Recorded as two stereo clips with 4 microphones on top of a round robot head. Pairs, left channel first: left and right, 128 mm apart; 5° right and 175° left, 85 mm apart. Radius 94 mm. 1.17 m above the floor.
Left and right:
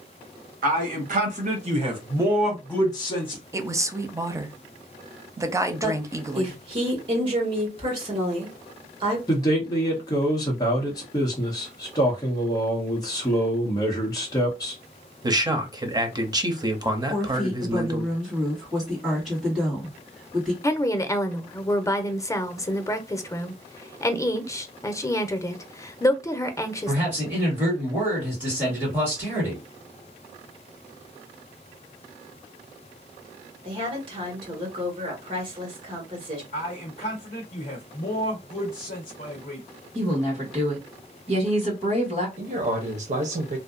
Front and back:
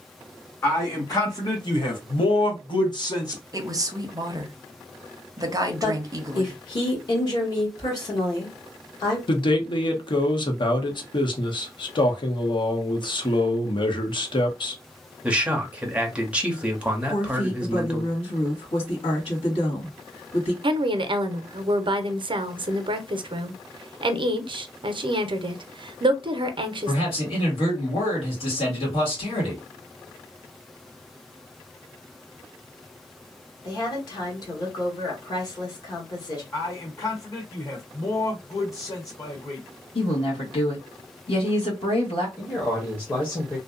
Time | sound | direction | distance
0.6 | a man speaking | 70° right | 1.5 m
3.5 | a woman speaking | 150° right | 0.6 m
5.8 | a woman speaking | 40° right | 1.3 m
9.3 | a man speaking | 25° left | 0.8 m
15.2 | a man speaking | 120° right | 0.7 m
17.1 | a woman speaking | 5° right | 1.6 m
20.6 | a woman speaking | 155° left | 0.6 m
26.9 | a man speaking | 15° right | 1.6 m
33.6 | a woman speaking | 40° right | 1.3 m
36.5 | a man speaking | 45° left | 1.1 m
40.0 | a woman speaking | 40° right | 1.2 m
42.4 | a man speaking | 75° right | 0.8 m